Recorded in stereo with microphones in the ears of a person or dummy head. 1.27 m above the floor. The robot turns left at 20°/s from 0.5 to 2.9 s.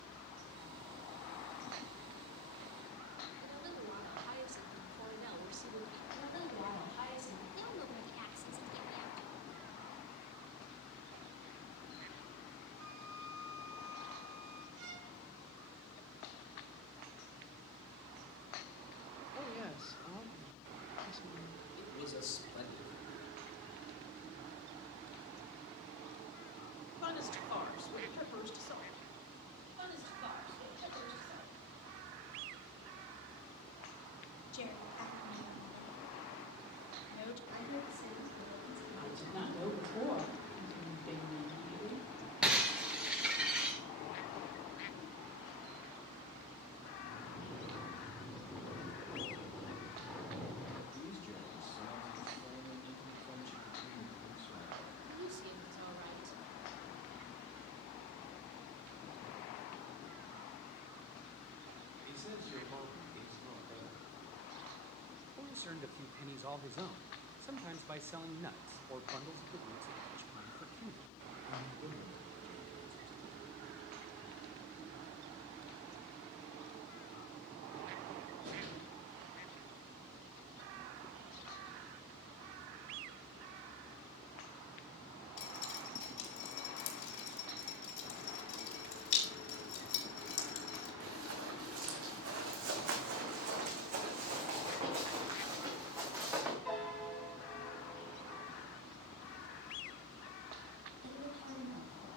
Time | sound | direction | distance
3.4 | a woman speaking | 75° right (ahead or behind) | 2.0 m
6.1 | a woman speaking | 50° left (ahead or behind) | 6.5 m
7.5 | a woman speaking | 65° left (ahead or behind) | 1.7 m
12.8 | a flute | 75° right (ahead or behind) | 5.5 m
14.8 | a violin | 85° right | 4 m
19.3 | a woman speaking | 5° left (ahead or behind) | 0.9 m
21.8 | a man speaking | 80° left | 3 m
27.0 | a woman speaking | 75° left (ahead or behind) | 2.5 m
29.8 | a woman speaking | 40° right (ahead or behind) | 6 m
34.5 | a woman speaking | 75° left (ahead or behind) | 2 m
37.5 | a woman speaking | 55° right (ahead or behind) | 6 m
39.0 | a woman speaking | 5° left (ahead or behind) | 4 m
42.4 | breaking glass | 5° right (ahead or behind) | 2 m
47.0 | snoring | centre (ahead or behind) | 5 m
50.9 | a man speaking | 10° left (ahead or behind) | 4 m
55.1 | a woman speaking | 60° right (ahead or behind) | 1.8 m
62.0 | a man speaking | 15° right (ahead or behind) | 3.5 m
65.4 | a man speaking | 15° right (ahead or behind) | 0.7 m
71.4 | a man speaking | 40° right (ahead or behind) | 2 m
78.4 | a whoosh | 45° right (ahead or behind) | 7.5 m
85.4 | dripping | 75° left (ahead or behind) | 5 m
91.0 | running footsteps | 80° right | 6.5 m
96.7 | a piano | centre (ahead or behind) | 2 m
101.0 | a woman speaking | 45° right (ahead or behind) | 7 m